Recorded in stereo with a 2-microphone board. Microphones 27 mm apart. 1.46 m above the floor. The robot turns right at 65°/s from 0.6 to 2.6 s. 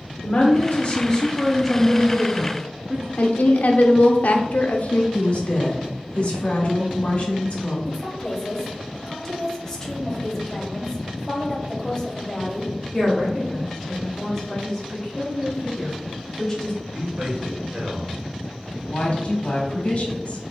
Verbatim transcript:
Monday to see Superintendent Whitaker. An inevitable factor of freak. He was dead. His fragile Martian skull. In some places, continuous stream of these fragments followed up the course of the valley. They are recognized and influenced by his peculiar figure, which is... You played it, tell. Why did you buy provisions?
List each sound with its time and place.
0.2 s a woman speaking: 105° left, 0.7 m; by 3.1 s 125° right, 0.7 m
3.2 s a woman speaking: 65° left (ahead or behind), 0.7 m
5.1 s a woman speaking: 45° left (ahead or behind), 1.4 m
7.9 s a woman speaking: 15° left (ahead or behind), 1.4 m
12.9 s a woman speaking: 5° left (ahead or behind), 1.3 m
16.8 s a man speaking: 35° right (ahead or behind), 1.9 m
18.9 s a woman speaking: 40° left (ahead or behind), 1.6 m